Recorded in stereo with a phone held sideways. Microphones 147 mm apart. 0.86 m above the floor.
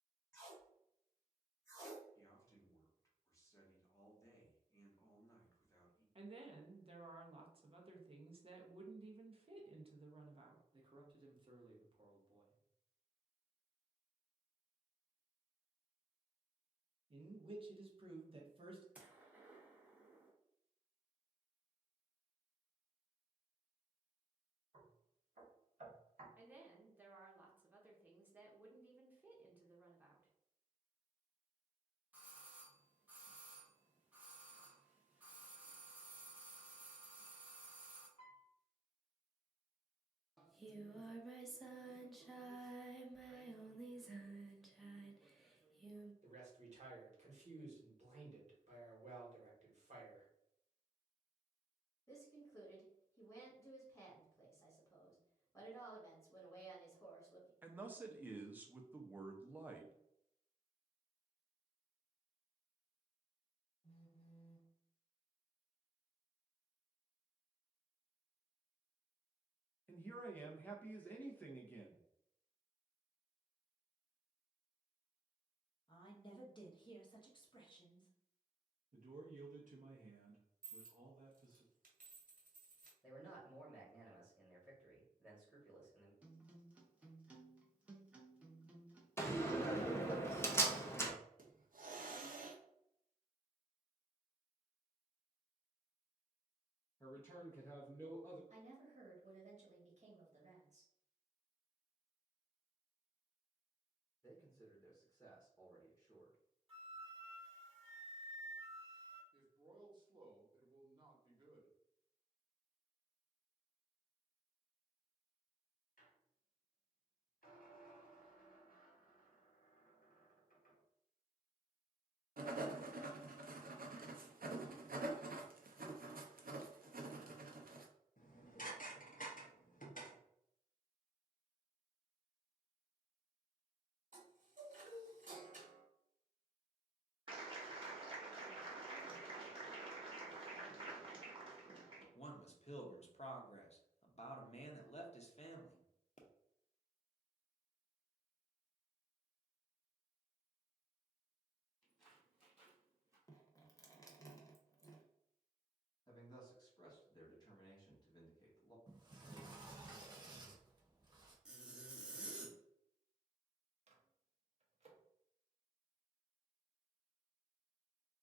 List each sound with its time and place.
0.3 s tape being pulled: 15° left (ahead or behind), 1.4 m
2.1 s a man speaking: 20° left (ahead or behind), 1.0 m
6.2 s a woman speaking: 40° right (ahead or behind), 0.7 m
10.7 s a man speaking: 35° right (ahead or behind), 0.8 m
17.1 s a man speaking: 40° right (ahead or behind), 0.7 m
18.9 s a gunshot: 10° right (ahead or behind), 0.7 m
24.7 s knocking: 50° right (ahead or behind), 1.2 m
26.4 s a woman speaking: 10° right (ahead or behind), 0.9 m
32.1 s a doorbell: 10° right (ahead or behind), 0.7 m
38.2 s a piano: 50° left (ahead or behind), 1.2 m
40.4 s singing: centre (ahead or behind), 0.5 m
46.2 s a man speaking: 50° right (ahead or behind), 1.3 m
52.1 s a woman speaking: 20° left (ahead or behind), 1.4 m
57.6 s a man speaking: 10° right (ahead or behind), 0.5 m
63.8 s a phone buzzing: 40° left (ahead or behind), 0.6 m
69.9 s a man speaking: 10° left (ahead or behind), 0.6 m
75.9 s a woman speaking: 30° left (ahead or behind), 0.8 m
78.9 s a man speaking: 65° right (ahead or behind), 0.7 m
80.6 s a dropped coin: 75° right (ahead or behind), 1.2 m
83.0 s a man speaking: 10° left (ahead or behind), 1.4 m
86.2 s a guitar: 10° right (ahead or behind), 0.6 m
89.2 s a door slam: 15° left (ahead or behind), 0.5 m
91.4 s a hiss: 70° right (ahead or behind), 0.5 m
97.0 s a man speaking: 15° left (ahead or behind), 0.7 m
98.5 s a woman speaking: 55° right (ahead or behind), 1.3 m
104.2 s a man speaking: 15° left (ahead or behind), 0.9 m
106.7 s a flute: 40° right (ahead or behind), 1.4 m
109.3 s a man speaking: 30° right (ahead or behind), 1.0 m
116.0 s a squeak: 75° left (ahead or behind), 1.1 m
122.4 s writing: 80° right, 0.6 m
128.2 s dishes clattering: 65° left (ahead or behind), 0.6 m
134.1 s a chime: 60° right (ahead or behind), 1.4 m
137.3 s a clap: 35° right (ahead or behind), 0.9 m
142.2 s a man speaking: 50° left (ahead or behind), 0.6 m
146.2 s a pop: 60° left (ahead or behind), 0.5 m
151.8 s footsteps: 5° left (ahead or behind), 1.5 m; by 153.2 s 20° right (ahead or behind), 1.2 m
153.3 s dripping: 20° left (ahead or behind), 0.6 m
156.1 s a man speaking: 30° left (ahead or behind), 1.4 m
158.9 s a sliding door: 30° right (ahead or behind), 0.9 m
161.4 s a zipper: 5° right (ahead or behind), 0.7 m
163.9 s a microwave: 50° right (ahead or behind), 0.7 m